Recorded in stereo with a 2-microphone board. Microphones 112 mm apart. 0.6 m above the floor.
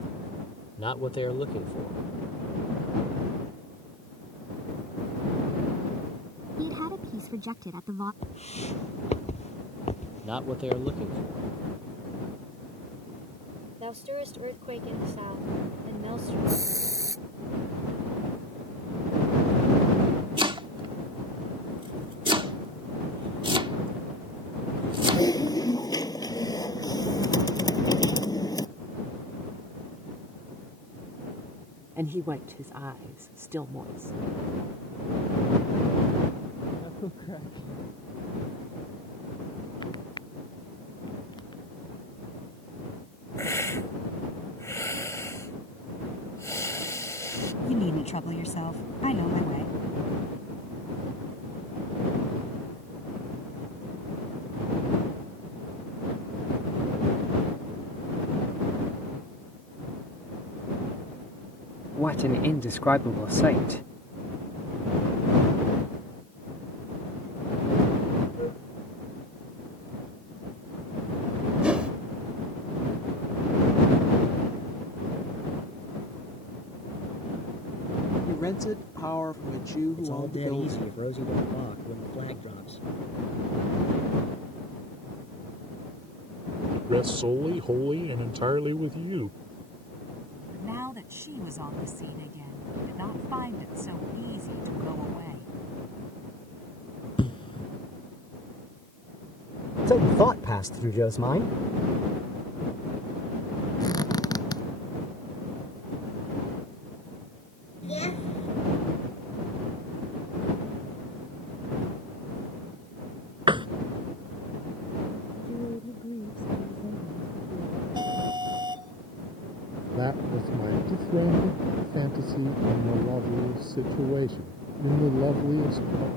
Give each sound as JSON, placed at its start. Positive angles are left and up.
{"t": 0.8, "sound": "a man speaking", "side_deg": 55}
{"t": 6.6, "sound": "a woman speaking", "side_deg": -30}
{"t": 8.2, "sound": "footsteps", "side_deg": 70}
{"t": 10.2, "sound": "a man speaking", "side_deg": -10}
{"t": 13.8, "sound": "a woman speaking", "side_deg": -70}
{"t": 16.5, "sound": "a hiss", "side_deg": -30}
{"t": 20.4, "sound": "chopping", "side_deg": -50}
{"t": 25.1, "sound": "typing on a keyboard", "side_deg": 35}
{"t": 32.0, "sound": "a woman speaking", "side_deg": -25}
{"t": 36.8, "sound": "a crack", "side_deg": 40}
{"t": 43.4, "sound": "a hiss", "side_deg": 25}
{"t": 47.6, "sound": "a woman speaking", "side_deg": 75}
{"t": 62.0, "sound": "a man speaking", "side_deg": 20}
{"t": 68.4, "sound": "a flute", "side_deg": 60}
{"t": 71.6, "sound": "a whoosh", "side_deg": -10}
{"t": 78.3, "sound": "a woman speaking", "side_deg": 30}
{"t": 80.0, "sound": "a man speaking", "side_deg": 65}
{"t": 86.7, "sound": "a man speaking", "side_deg": -55}
{"t": 90.5, "sound": "a woman speaking", "side_deg": -20}
{"t": 97.2, "sound": "an explosion", "side_deg": 50}
{"t": 99.9, "sound": "a man speaking", "side_deg": 35}
{"t": 103.8, "sound": "a squeak", "side_deg": 35}
{"t": 107.8, "sound": "a child speaking", "side_deg": 70}
{"t": 113.5, "sound": "a door slam", "side_deg": -45}
{"t": 115.5, "sound": "a woman speaking", "side_deg": 50}
{"t": 118.0, "sound": "an alarm", "side_deg": -40}
{"t": 120.0, "sound": "a man speaking", "side_deg": -40}